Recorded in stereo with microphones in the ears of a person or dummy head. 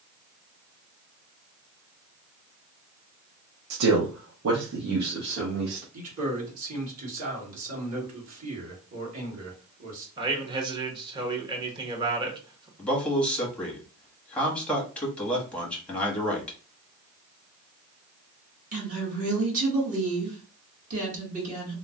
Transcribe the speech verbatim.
Still, what is the use of so many st- Each bird seemed to sound some note of fear or anger or s- I even hesitated to tell you anything about it. The buffaloes separated. Comstock took the left bunch and I the right. And I really do believe, Danton began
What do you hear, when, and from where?
3.7 s a man speaking: 85° right, 0.6 m; by 5.8 s 35° right (ahead or behind), 1.3 m
5.9 s a man speaking: 35° right (ahead or behind), 1.8 m
10.2 s a man speaking: 20° right (ahead or behind), 0.9 m
12.8 s a man speaking: 5° left (ahead or behind), 0.8 m
18.7 s a woman speaking: 35° right (ahead or behind), 1.1 m